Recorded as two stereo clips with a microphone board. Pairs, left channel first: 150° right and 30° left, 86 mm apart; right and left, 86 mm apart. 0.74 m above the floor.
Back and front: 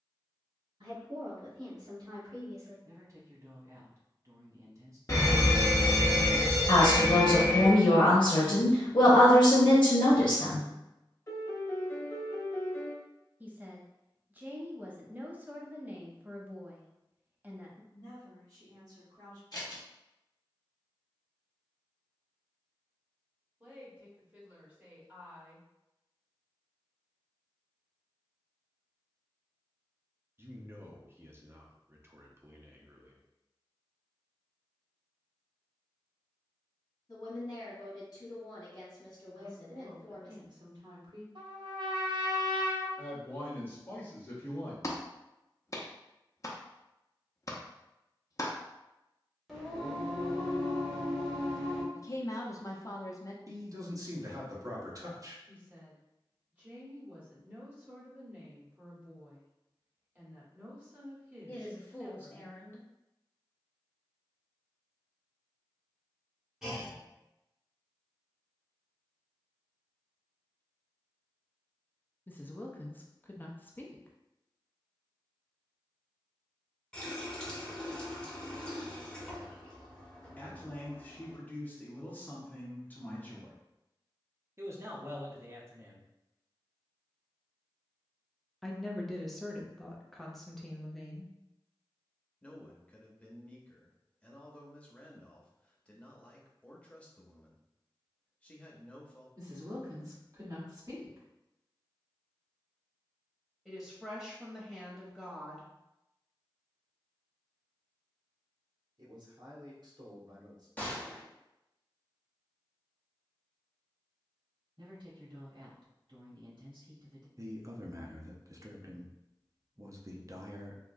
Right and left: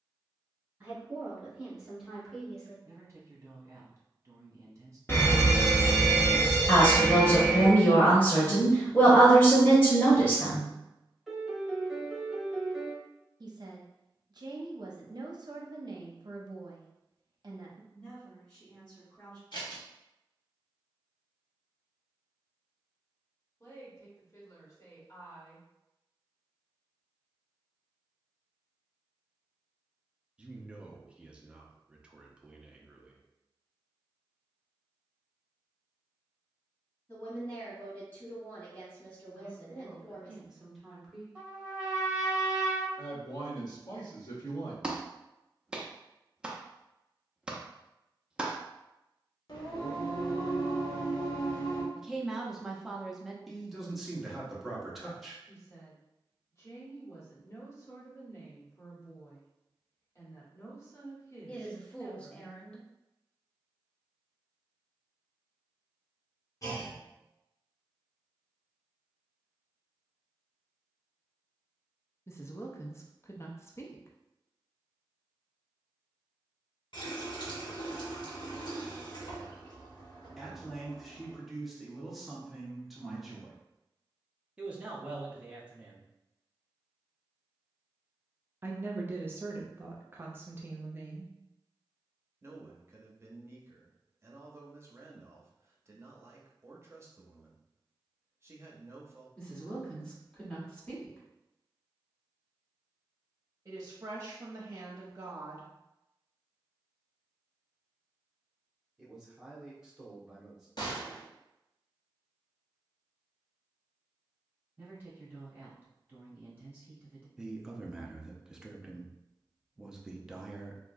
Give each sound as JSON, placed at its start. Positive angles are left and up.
{"t": 0.8, "sound": "a woman speaking", "azimuth_deg": 20, "distance_m": 1.9}
{"t": 2.9, "sound": "a man speaking", "azimuth_deg": 60, "distance_m": 1.1}
{"t": 5.1, "sound": "an alarm", "azimuth_deg": -135, "distance_m": 1.0}
{"t": 6.7, "sound": "a woman speaking", "azimuth_deg": -145, "distance_m": 1.0}
{"t": 11.3, "sound": "a piano", "azimuth_deg": 175, "distance_m": 0.8}
{"t": 13.4, "sound": "a woman speaking", "azimuth_deg": 95, "distance_m": 0.7}
{"t": 17.9, "sound": "a woman speaking", "azimuth_deg": -10, "distance_m": 2.0}
{"t": 19.5, "sound": "scissors", "azimuth_deg": -110, "distance_m": 1.4}
{"t": 23.6, "sound": "a woman speaking", "azimuth_deg": -40, "distance_m": 1.6}
{"t": 30.4, "sound": "a man speaking", "azimuth_deg": 25, "distance_m": 0.6}
{"t": 37.1, "sound": "a woman speaking", "azimuth_deg": -145, "distance_m": 1.4}
{"t": 39.4, "sound": "a woman speaking", "azimuth_deg": 5, "distance_m": 1.5}
{"t": 41.4, "sound": "a trumpet", "azimuth_deg": 10, "distance_m": 2.0}
{"t": 43.0, "sound": "a man speaking", "azimuth_deg": -90, "distance_m": 1.3}
{"t": 44.8, "sound": "a clap", "azimuth_deg": 170, "distance_m": 0.5}
{"t": 49.5, "sound": "singing", "azimuth_deg": -60, "distance_m": 1.2}
{"t": 51.9, "sound": "a woman speaking", "azimuth_deg": 175, "distance_m": 0.6}
{"t": 53.5, "sound": "a man speaking", "azimuth_deg": 0, "distance_m": 0.9}
{"t": 55.5, "sound": "a woman speaking", "azimuth_deg": -35, "distance_m": 1.5}
{"t": 61.5, "sound": "a woman speaking", "azimuth_deg": -140, "distance_m": 0.9}
{"t": 66.6, "sound": "a clunk", "azimuth_deg": -55, "distance_m": 1.3}
{"t": 72.3, "sound": "a woman speaking", "azimuth_deg": -100, "distance_m": 0.5}
{"t": 76.9, "sound": "a running tap", "azimuth_deg": -70, "distance_m": 1.2}
{"t": 80.4, "sound": "a man speaking", "azimuth_deg": 175, "distance_m": 0.8}
{"t": 84.6, "sound": "a man speaking", "azimuth_deg": 25, "distance_m": 0.7}
{"t": 88.6, "sound": "a woman speaking", "azimuth_deg": 125, "distance_m": 0.6}
{"t": 92.4, "sound": "a man speaking", "azimuth_deg": 140, "distance_m": 0.7}
{"t": 99.4, "sound": "a woman speaking", "azimuth_deg": -15, "distance_m": 1.7}
{"t": 103.7, "sound": "a woman speaking", "azimuth_deg": 125, "distance_m": 0.8}
{"t": 109.0, "sound": "a man speaking", "azimuth_deg": 5, "distance_m": 1.4}
{"t": 110.8, "sound": "a gunshot", "azimuth_deg": -80, "distance_m": 1.0}
{"t": 114.8, "sound": "a man speaking", "azimuth_deg": 20, "distance_m": 1.4}
{"t": 117.4, "sound": "a man speaking", "azimuth_deg": 10, "distance_m": 0.5}